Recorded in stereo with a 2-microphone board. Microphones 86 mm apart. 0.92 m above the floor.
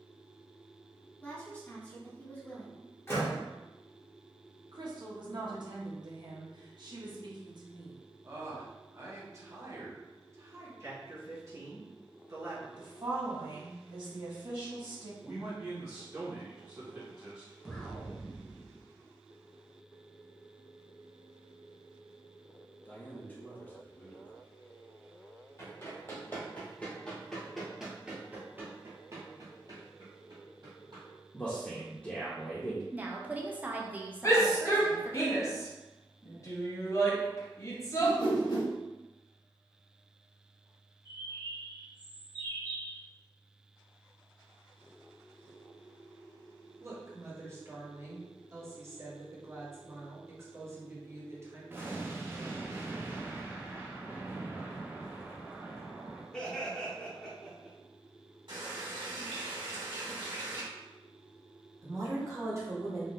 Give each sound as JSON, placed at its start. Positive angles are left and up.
{"t": 1.2, "sound": "a woman speaking", "side_deg": 20, "distance_m": 1.5}
{"t": 3.1, "sound": "a door slam", "side_deg": 30, "distance_m": 1.0}
{"t": 4.7, "sound": "a woman speaking", "side_deg": -60, "distance_m": 0.9}
{"t": 8.2, "sound": "a man speaking", "side_deg": -35, "distance_m": 0.9}
{"t": 10.8, "sound": "a man speaking", "side_deg": -35, "distance_m": 1.3}
{"t": 12.8, "sound": "a woman speaking", "side_deg": -65, "distance_m": 1.9}
{"t": 15.2, "sound": "a man speaking", "side_deg": -30, "distance_m": 1.2}
{"t": 17.6, "sound": "an explosion", "side_deg": 5, "distance_m": 0.9}
{"t": 22.9, "sound": "a man speaking", "side_deg": 20, "distance_m": 0.8}
{"t": 25.6, "sound": "running footsteps", "side_deg": 35, "distance_m": 1.7}
{"t": 31.3, "sound": "a man speaking", "side_deg": 10, "distance_m": 0.6}
{"t": 32.9, "sound": "a woman speaking", "side_deg": -20, "distance_m": 0.5}
{"t": 34.2, "sound": "a shout", "side_deg": 40, "distance_m": 1.0}
{"t": 38.0, "sound": "a whoosh", "side_deg": 60, "distance_m": 1.1}
{"t": 41.0, "sound": "a bird", "side_deg": -50, "distance_m": 0.9}
{"t": 46.8, "sound": "a woman speaking", "side_deg": -30, "distance_m": 1.0}
{"t": 51.7, "sound": "an explosion", "side_deg": -25, "distance_m": 0.6}
{"t": 56.3, "sound": "laughter", "side_deg": 10, "distance_m": 0.7}
{"t": 58.5, "sound": "a running tap", "side_deg": -75, "distance_m": 1.6}
{"t": 61.8, "sound": "a woman speaking", "side_deg": -35, "distance_m": 1.1}